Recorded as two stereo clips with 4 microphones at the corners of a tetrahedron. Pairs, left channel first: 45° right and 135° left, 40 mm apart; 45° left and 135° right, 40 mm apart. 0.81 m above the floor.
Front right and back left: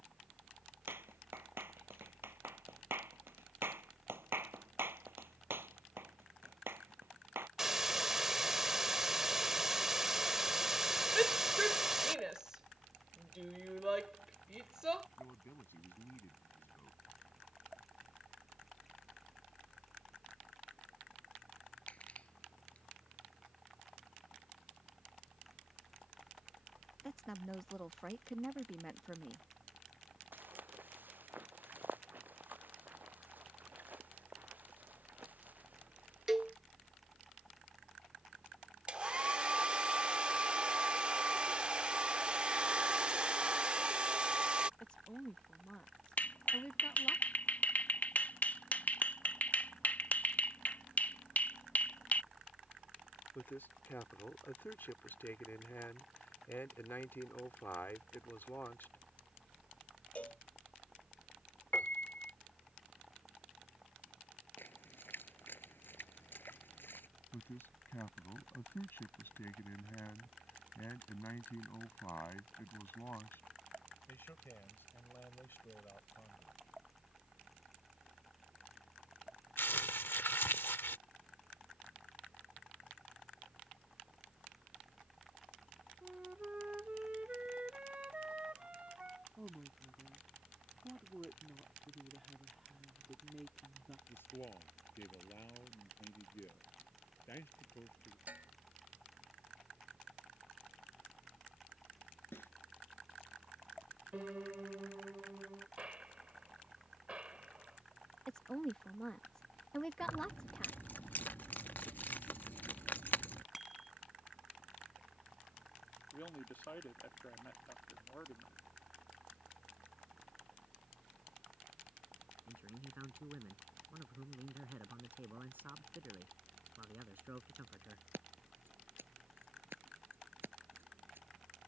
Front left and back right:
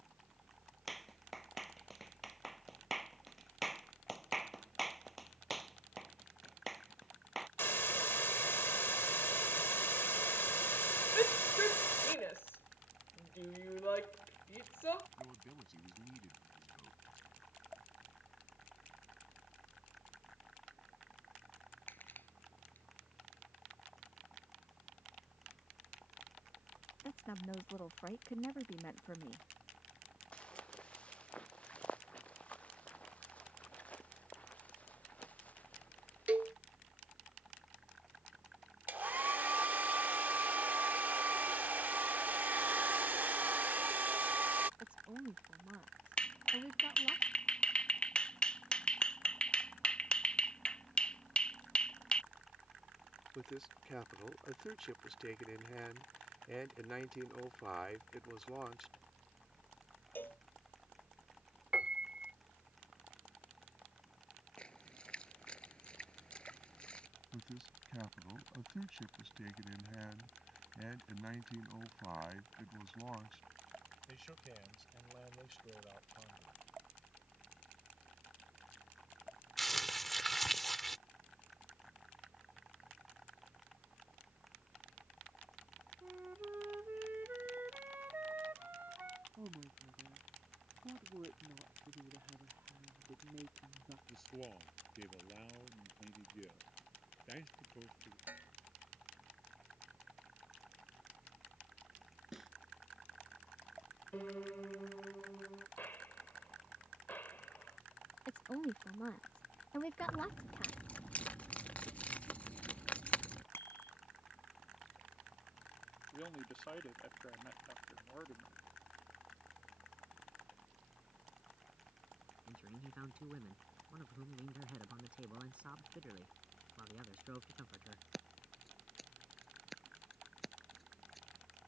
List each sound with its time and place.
0.9 s a clap: 135° left
7.6 s a hiss: 60° left
11.2 s a shout: 65° left
15.2 s a man speaking: 50° right
21.9 s crushing: 10° left
27.0 s a woman speaking: 35° left
30.3 s footsteps: 105° left; by 36.5 s 95° left
36.3 s a cowbell: 150° right
38.9 s a hair dryer: 170° right
44.8 s a woman speaking: 90° right
46.2 s a clap: 15° right
53.4 s a man speaking: 60° right
60.1 s a cowbell: 10° left
61.7 s a piano: 80° right
64.6 s a splash: 20° right
67.3 s a man speaking: 55° right
74.1 s a man speaking: 50° right
79.6 s crumpling: 40° right
86.0 s a flute: 170° right
89.4 s a woman speaking: 135° right
94.1 s a man speaking: 40° right
98.3 s dishes clattering: straight behind
102.3 s a snare drum: 55° right
104.1 s a piano: 90° left
105.8 s a gunshot: 80° left
108.3 s a woman speaking: 15° left
110.0 s keys jangling: 10° right
113.5 s a bicycle bell: 55° left
116.1 s a man speaking: 20° right
122.5 s a man speaking: 165° left
128.1 s scissors: 135° left